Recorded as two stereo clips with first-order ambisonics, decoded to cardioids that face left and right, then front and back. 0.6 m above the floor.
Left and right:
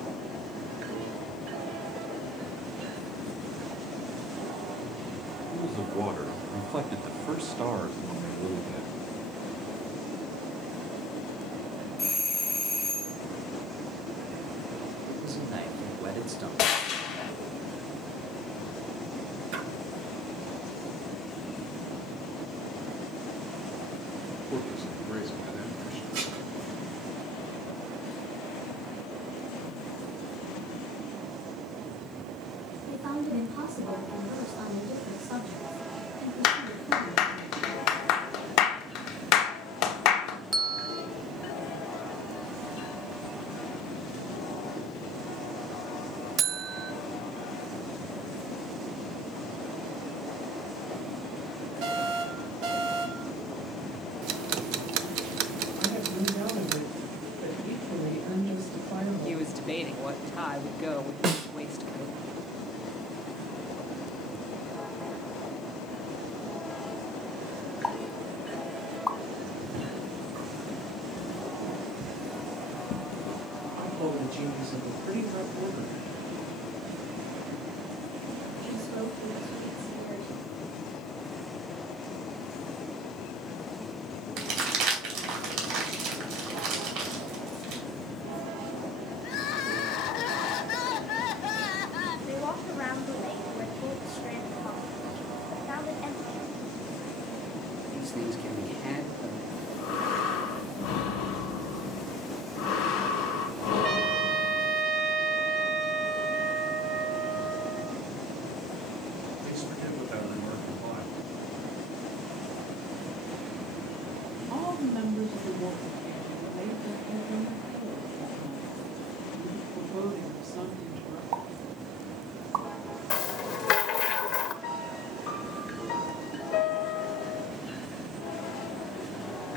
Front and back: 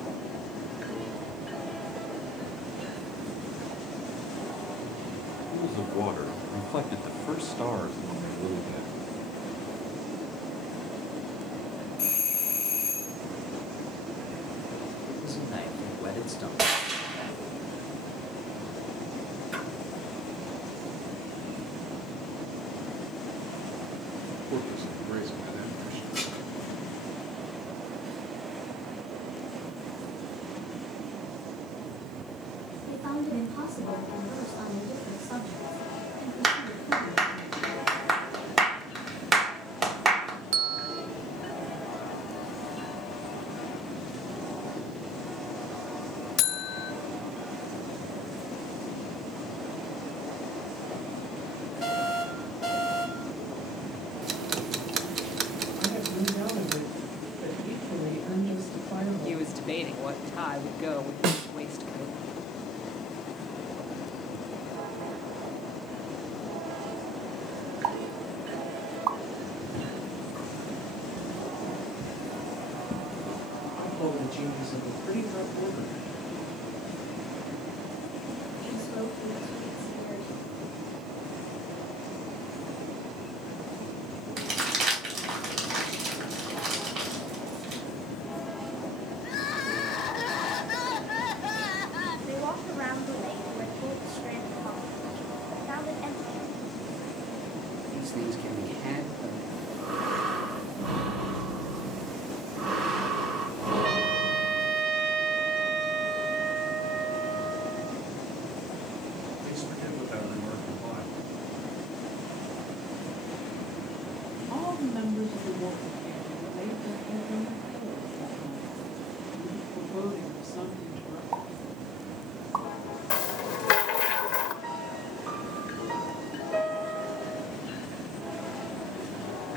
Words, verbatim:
Pools of water reflected the first stars when they really hit. It was a knife and wetted stomach. Porpoise and grazing by that fish. They found it impossible to converse on indifferent subjects and proceeded further. He was debating what tie would go with his waistcoat. I call the genius of a pretty rough order. She spoke with sweet severity. These things can be had, but please forget what that remark implied. All the members of the water family laid their heads on their pillows that night, with the foreboding of some interruption.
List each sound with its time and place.
5.5 s a man speaking: 5° right, 1.5 m; by 9.0 s 155° right, 1.2 m
12.0 s a doorbell: 10° left, 1.7 m
15.1 s a man speaking: 65° right, 0.9 m
16.6 s a gunshot: 115° left, 1.4 m
19.5 s a splash: 95° right, 4.5 m
24.5 s a man speaking: 175° right, 1.3 m
26.1 s dishes clattering: 85° right, 3 m
32.9 s a woman speaking: 130° right, 3 m
36.4 s a clap: 105° left, 1.3 m
40.5 s a bell: 165° right, 1.0 m
46.4 s a buzzer: 35° right, 0.5 m
51.8 s an alarm: 95° right, 2.5 m
54.2 s ticking: 120° right, 0.6 m
55.8 s a woman speaking: 120° right, 3 m
59.2 s a man speaking: 20° left, 0.5 m
61.2 s a snare drum: 145° right, 1.8 m
67.8 s a pop: 170° left, 0.6 m
69.6 s footsteps: 110° right, 3.5 m; by 73.4 s 75° left, 1.3 m
73.8 s a woman speaking: 90° right, 4.5 m
78.6 s a woman speaking: 65° right, 2.5 m
84.4 s crumpling: 120° right, 2.5 m
89.2 s crying: 55° left, 0.5 m
92.3 s a woman speaking: 135° left, 0.9 m
97.9 s a man speaking: 175° right, 0.9 m
99.5 s breathing: 110° left, 1.5 m
103.8 s a trumpet: 125° right, 2.5 m
109.4 s a man speaking: 110° right, 3.5 m
114.5 s a woman speaking: 95° right, 1.1 m
121.3 s a pop: 110° right, 0.7 m
123.1 s a rattle: 35° left, 0.7 m
124.6 s a piano: 100° left, 1.3 m